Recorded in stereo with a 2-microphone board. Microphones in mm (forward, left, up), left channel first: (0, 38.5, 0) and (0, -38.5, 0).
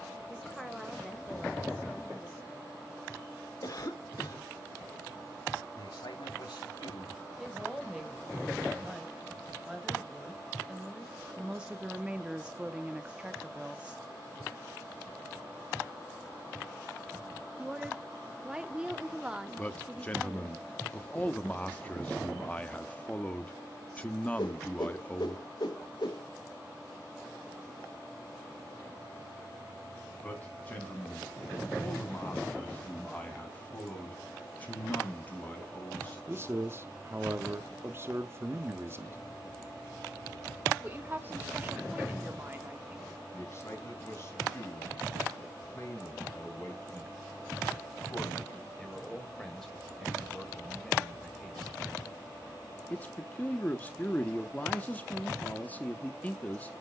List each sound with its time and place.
0.3 s a woman speaking: 5° left (ahead or behind), 2 m
3.6 s a cough: 50° left (ahead or behind), 1.6 m
5.8 s a man speaking: 75° left (ahead or behind), 3 m
7.4 s a woman speaking: 5° right (ahead or behind), 3 m
11.4 s a woman speaking: 15° right (ahead or behind), 0.6 m
17.6 s a woman speaking: 10° right (ahead or behind), 0.7 m
19.6 s a man speaking: 20° left (ahead or behind), 0.7 m
24.4 s a whoosh: 75° left (ahead or behind), 1.2 m
30.2 s a man speaking: 20° left (ahead or behind), 4.5 m
36.3 s a man speaking: 30° right (ahead or behind), 0.8 m
40.8 s a woman speaking: 25° right (ahead or behind), 1.2 m
43.3 s a man speaking: 35° left (ahead or behind), 3.5 m
48.8 s a man speaking: 5° left (ahead or behind), 3 m
52.9 s a man speaking: 20° left (ahead or behind), 0.8 m